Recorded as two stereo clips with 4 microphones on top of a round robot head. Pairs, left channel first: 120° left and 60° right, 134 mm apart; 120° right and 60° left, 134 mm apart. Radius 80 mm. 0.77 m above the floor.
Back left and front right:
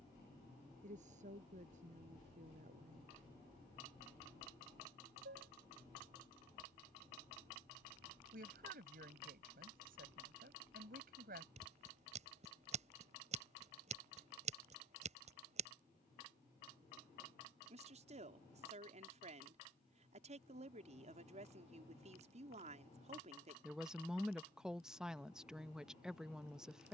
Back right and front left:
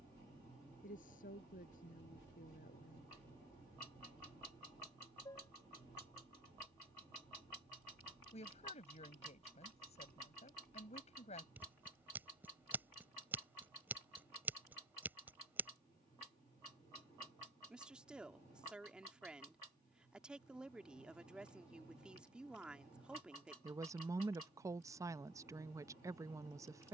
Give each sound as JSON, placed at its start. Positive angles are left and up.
{"t": 0.8, "sound": "a woman speaking", "azimuth_deg": -95}
{"t": 5.2, "sound": "dishes clattering", "azimuth_deg": -55}
{"t": 8.3, "sound": "a woman speaking", "azimuth_deg": -80}
{"t": 11.6, "sound": "scissors", "azimuth_deg": -20}
{"t": 17.7, "sound": "a woman speaking", "azimuth_deg": -25}
{"t": 23.6, "sound": "a woman speaking", "azimuth_deg": 25}